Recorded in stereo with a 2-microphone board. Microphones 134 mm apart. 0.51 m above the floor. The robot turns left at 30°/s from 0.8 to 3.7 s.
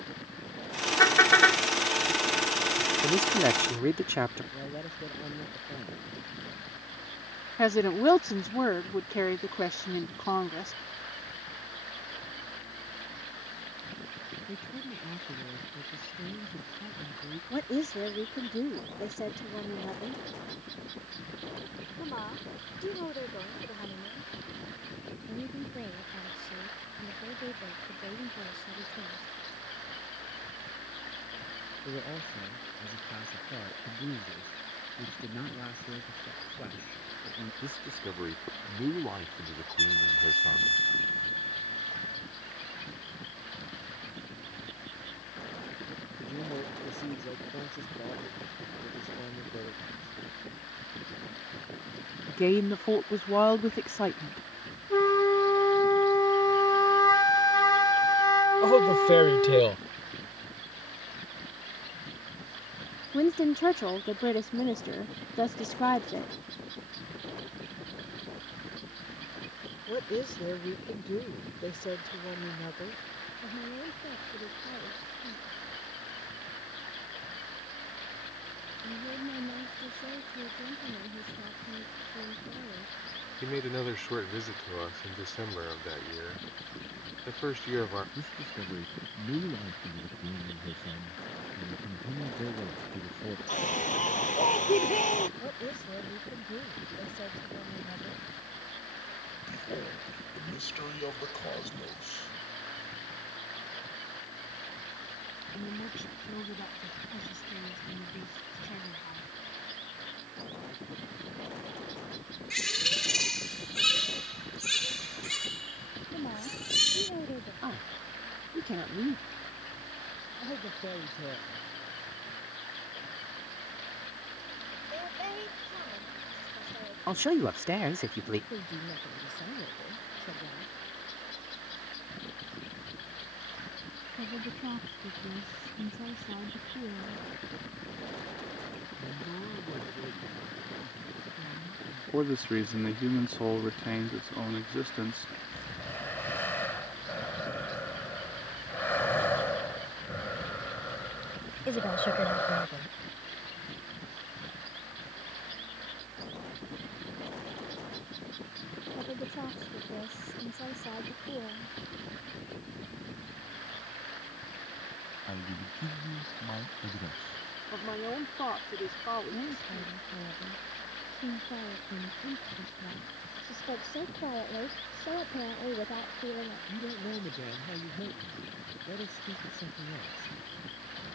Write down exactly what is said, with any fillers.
For this connection, read the chapter. Well, let us get on with the plan. President Wilson's word would carry the question into Congress. They told me afterwards that the strange and frightening Greek... What is there we can do? They said to one another. Mama, do you know where they're going for the honeymoon? Only been praying upon it, sir, and the whole day broke the brazen horse and returned. There were also, as a class apart, the bruisers, which did not last there to flesh, but went... This discovery put new life into the queen and her son. The dream work proceeds like Francis Baldwin with his family diligence. Again the fort was wild with excitement. Oh, the fairy tale! Winston Churchill, the British minister, thus describes it. What is there we can do? They said to one another. Of my own sex it is hard to speak. I heard my master say to a gentleman who stopped me to inquire. He made another short visit to us in December of that year, the first year of our... This discovery put new life into the queen and her son, and they continued their walk through the fort. What is there we can do? They said to one another. Behold, the mystery of the cosmos. And the merchants loaded up with precious things from the beast's treasure house. Mama, do you know where they're going? Ah, we cannot leave. Oh, the fairy tale. They're very common, Missus Costello. I'll show you upstairs, if you please. They do nothing dishonorable, said Ralph. Cover the traps with this, and set aside the quill. Pandora was waiting. She sat down and... For this reason, the human soul retains its own existence. Isabel shook her head gravely. Cover the traps with this, and set aside the quill. I will give you my address. Of my own thoughts it is folly to speak. However, to inquire comes into this talk. She spoke so quietly, so apparently without feeling it. You don't know, madame, how you hurt me. Let us speak of something else.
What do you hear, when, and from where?
1.0 s a car horn: 25° left (ahead or behind); by 1.6 s 10° left (ahead or behind)
3.0 s a man speaking: 20° right (ahead or behind)
4.5 s a man speaking: 30° left (ahead or behind)
7.6 s a woman speaking: 25° left (ahead or behind)
14.5 s a woman speaking: 10° left (ahead or behind)
17.5 s a woman speaking: 25° left (ahead or behind)
22.0 s a woman speaking: 40° left (ahead or behind)
25.3 s a woman speaking: 5° left (ahead or behind)
31.9 s a man speaking: 15° left (ahead or behind)
37.6 s a man speaking: 15° right (ahead or behind)
39.8 s a trumpet: 55° right (ahead or behind)
46.2 s a man speaking: 55° left (ahead or behind)
52.3 s a woman speaking: 20° left (ahead or behind)
54.9 s a flute: 35° left (ahead or behind)
58.6 s a man speaking: 45° left (ahead or behind)
63.1 s a woman speaking: 30° left (ahead or behind)
69.9 s a woman speaking: 40° left (ahead or behind)
73.4 s a woman speaking: 70° left (ahead or behind)
78.8 s a woman speaking: 45° right (ahead or behind)
83.4 s a man speaking: centre (ahead or behind)
88.2 s a man speaking: centre (ahead or behind)
93.5 s a scream: 85° left
95.4 s a woman speaking: 40° left (ahead or behind)
99.5 s a man speaking: 55° left (ahead or behind)
105.5 s a woman speaking: 75° left (ahead or behind)
112.5 s a bird: 5° left (ahead or behind)
116.1 s a woman speaking: 85° left
117.6 s a woman speaking: 40° right (ahead or behind)
120.4 s a man speaking: 40° left (ahead or behind)
124.9 s a woman speaking: 65° right (ahead or behind)
127.1 s a man speaking: 20° right (ahead or behind)
128.5 s a woman speaking: 85° left
134.2 s a woman speaking: 65° right (ahead or behind)
139.0 s a man speaking: 50° left (ahead or behind)
142.1 s a man speaking: 10° right (ahead or behind)
145.5 s breathing: 15° left (ahead or behind)
151.7 s a woman speaking: 10° left (ahead or behind)
158.9 s a woman speaking: 25° left (ahead or behind)
165.3 s a man speaking: 45° left (ahead or behind)
167.7 s a woman speaking: 35° left (ahead or behind)
169.3 s a woman speaking: 70° left (ahead or behind)
173.4 s a woman speaking: 85° left
176.7 s a man speaking: 75° left (ahead or behind)